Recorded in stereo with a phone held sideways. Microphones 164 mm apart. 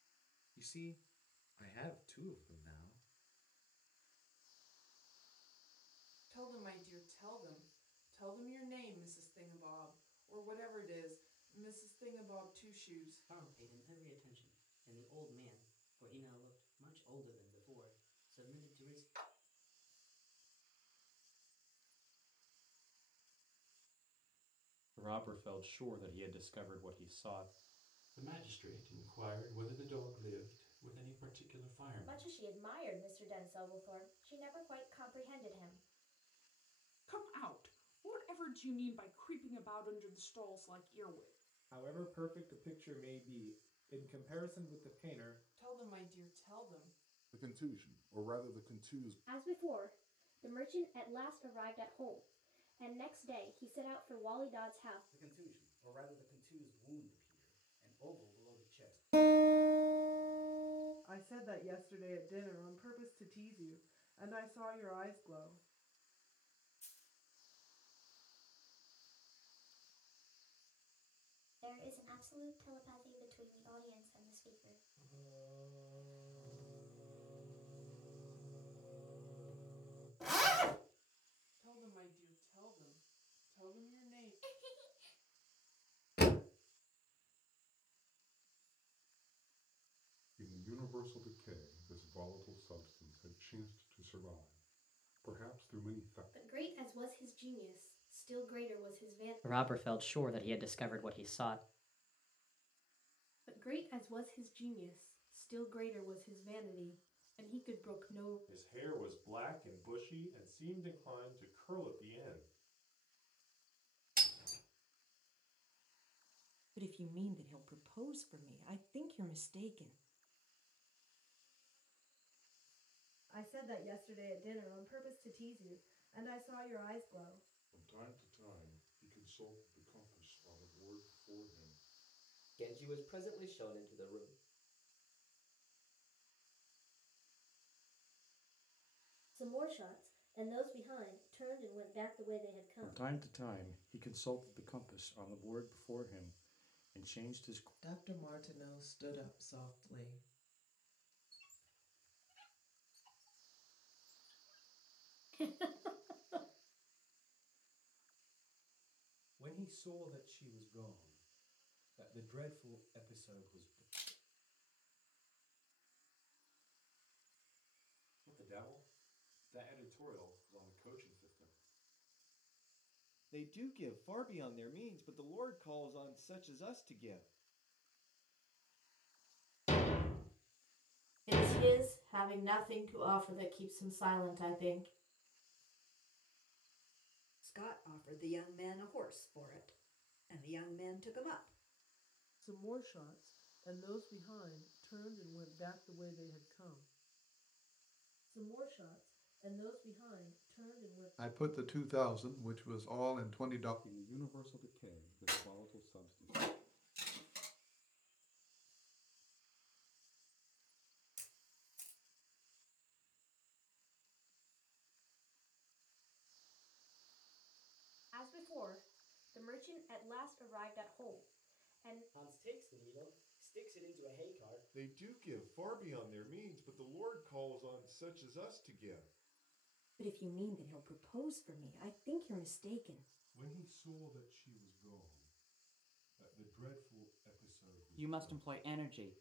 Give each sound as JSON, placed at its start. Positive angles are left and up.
{"t": 0.6, "sound": "a man speaking", "side_deg": 80, "distance_m": 0.8}
{"t": 6.3, "sound": "a woman speaking", "side_deg": -80, "distance_m": 3.0}
{"t": 13.3, "sound": "a man speaking", "side_deg": -55, "distance_m": 3.0}
{"t": 19.1, "sound": "a clap", "side_deg": -60, "distance_m": 3.0}
{"t": 25.0, "sound": "a man speaking", "side_deg": -30, "distance_m": 0.8}
{"t": 28.2, "sound": "a man speaking", "side_deg": -65, "distance_m": 3.5}
{"t": 32.0, "sound": "a woman speaking", "side_deg": -35, "distance_m": 2.5}
{"t": 37.1, "sound": "a woman speaking", "side_deg": 35, "distance_m": 0.9}
{"t": 41.7, "sound": "a man speaking", "side_deg": -15, "distance_m": 0.9}
{"t": 45.6, "sound": "a woman speaking", "side_deg": -40, "distance_m": 3.0}
{"t": 47.3, "sound": "a man speaking", "side_deg": -25, "distance_m": 0.6}
{"t": 49.3, "sound": "a woman speaking", "side_deg": -60, "distance_m": 2.0}
{"t": 55.1, "sound": "a man speaking", "side_deg": -75, "distance_m": 3.5}
{"t": 59.1, "sound": "a guitar", "side_deg": -75, "distance_m": 1.0}
{"t": 61.0, "sound": "a woman speaking", "side_deg": -10, "distance_m": 1.0}
{"t": 66.8, "sound": "a dropped coin", "side_deg": 40, "distance_m": 1.1}
{"t": 71.6, "sound": "a woman speaking", "side_deg": -35, "distance_m": 2.5}
{"t": 75.0, "sound": "singing", "side_deg": 0, "distance_m": 1.9}
{"t": 80.2, "sound": "a zipper", "side_deg": 0, "distance_m": 1.9}
{"t": 81.6, "sound": "a woman speaking", "side_deg": -60, "distance_m": 3.0}
{"t": 84.4, "sound": "a giggle", "side_deg": 40, "distance_m": 1.5}
{"t": 86.2, "sound": "a door slam", "side_deg": 85, "distance_m": 0.8}
{"t": 90.4, "sound": "a man speaking", "side_deg": -15, "distance_m": 1.2}
{"t": 96.3, "sound": "a woman speaking", "side_deg": -60, "distance_m": 3.0}
{"t": 99.4, "sound": "a man speaking", "side_deg": 5, "distance_m": 0.6}
{"t": 103.5, "sound": "a woman speaking", "side_deg": 10, "distance_m": 1.4}
{"t": 108.5, "sound": "a man speaking", "side_deg": -35, "distance_m": 2.5}
{"t": 114.2, "sound": "breaking glass", "side_deg": -60, "distance_m": 2.0}
{"t": 116.8, "sound": "a woman speaking", "side_deg": -35, "distance_m": 0.7}
{"t": 123.3, "sound": "a woman speaking", "side_deg": -80, "distance_m": 2.5}
{"t": 127.7, "sound": "a man speaking", "side_deg": -55, "distance_m": 3.0}
{"t": 132.6, "sound": "a man speaking", "side_deg": 40, "distance_m": 1.3}
{"t": 139.3, "sound": "a woman speaking", "side_deg": -45, "distance_m": 2.0}
{"t": 142.8, "sound": "a man speaking", "side_deg": 20, "distance_m": 0.7}
{"t": 147.8, "sound": "a woman speaking", "side_deg": 80, "distance_m": 1.0}
{"t": 151.3, "sound": "a squeak", "side_deg": -65, "distance_m": 3.5}
{"t": 155.3, "sound": "a giggle", "side_deg": -10, "distance_m": 0.7}
{"t": 159.4, "sound": "a man speaking", "side_deg": -30, "distance_m": 1.5}
{"t": 163.9, "sound": "a crack", "side_deg": -15, "distance_m": 2.0}
{"t": 168.3, "sound": "a man speaking", "side_deg": -65, "distance_m": 3.0}
{"t": 173.3, "sound": "a man speaking", "side_deg": 45, "distance_m": 0.6}
{"t": 179.7, "sound": "a thud", "side_deg": 45, "distance_m": 0.8}
{"t": 181.3, "sound": "a woman speaking", "side_deg": -45, "distance_m": 3.0}
{"t": 187.4, "sound": "a woman speaking", "side_deg": 60, "distance_m": 1.1}
{"t": 192.4, "sound": "a woman speaking", "side_deg": 20, "distance_m": 0.7}
{"t": 198.3, "sound": "a woman speaking", "side_deg": -85, "distance_m": 2.0}
{"t": 201.2, "sound": "a man speaking", "side_deg": 0, "distance_m": 0.8}
{"t": 203.8, "sound": "a man speaking", "side_deg": 35, "distance_m": 0.6}
{"t": 205.3, "sound": "a crack", "side_deg": -70, "distance_m": 2.5}
{"t": 211.2, "sound": "a camera shutter", "side_deg": -50, "distance_m": 1.1}
{"t": 218.1, "sound": "a woman speaking", "side_deg": -15, "distance_m": 1.6}
{"t": 222.1, "sound": "a man speaking", "side_deg": -65, "distance_m": 3.5}
{"t": 224.7, "sound": "a man speaking", "side_deg": -50, "distance_m": 1.0}
{"t": 230.0, "sound": "a woman speaking", "side_deg": -75, "distance_m": 2.5}
{"t": 233.3, "sound": "a man speaking", "side_deg": -50, "distance_m": 3.0}
{"t": 238.0, "sound": "a woman speaking", "side_deg": -35, "distance_m": 0.6}